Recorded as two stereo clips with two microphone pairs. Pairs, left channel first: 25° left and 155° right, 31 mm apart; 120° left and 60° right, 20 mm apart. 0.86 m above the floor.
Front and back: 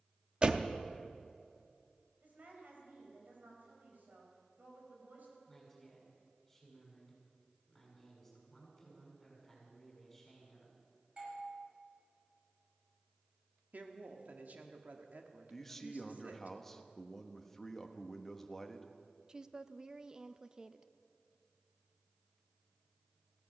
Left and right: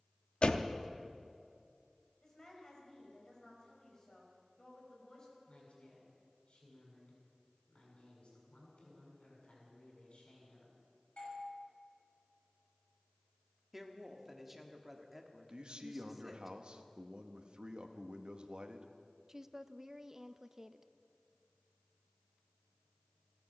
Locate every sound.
0.4 s a door slam: 150° left, 0.7 m
2.2 s a woman speaking: straight behind, 4.5 m
5.5 s a woman speaking: 110° left, 7.5 m
11.2 s a doorbell: 140° left, 5.5 m
13.7 s a woman speaking: 135° right, 1.6 m
15.5 s a man speaking: 55° right, 1.1 m
19.3 s a woman speaking: 105° right, 0.5 m